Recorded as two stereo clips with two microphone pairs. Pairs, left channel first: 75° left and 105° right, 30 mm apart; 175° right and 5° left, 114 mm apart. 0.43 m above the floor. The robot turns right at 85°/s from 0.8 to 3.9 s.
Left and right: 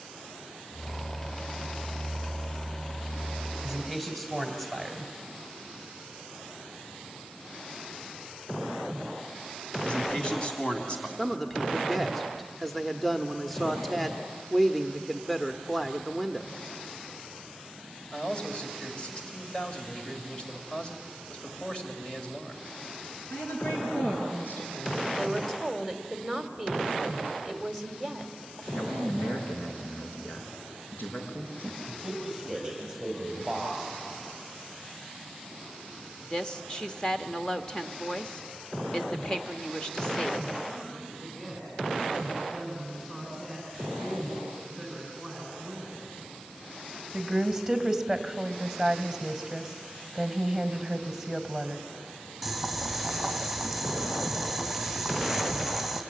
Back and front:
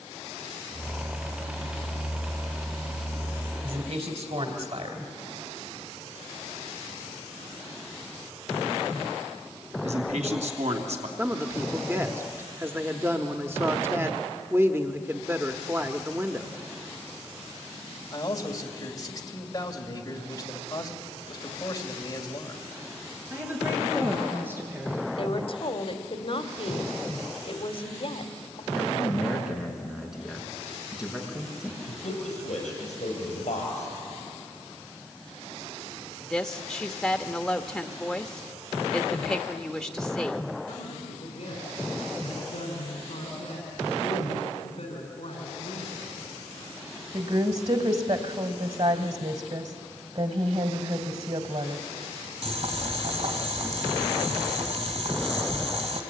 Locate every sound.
3.6 s a man speaking: 30° right, 2 m; by 5.1 s 10° right, 2 m
9.8 s a man speaking: 20° left, 3 m
11.2 s a man speaking: 10° right, 1.0 m
18.1 s a man speaking: 135° left, 2.5 m
23.3 s a woman speaking: 80° left, 6 m
25.2 s a woman speaking: 165° left, 2.0 m
28.7 s a man speaking: 95° left, 4.5 m
31.9 s a man speaking: 160° left, 8.5 m
36.2 s a woman speaking: 110° left, 1.0 m
40.7 s a man speaking: 155° left, 5 m
47.1 s a woman speaking: 15° right, 2.0 m
52.4 s boiling: 15° right, 2.5 m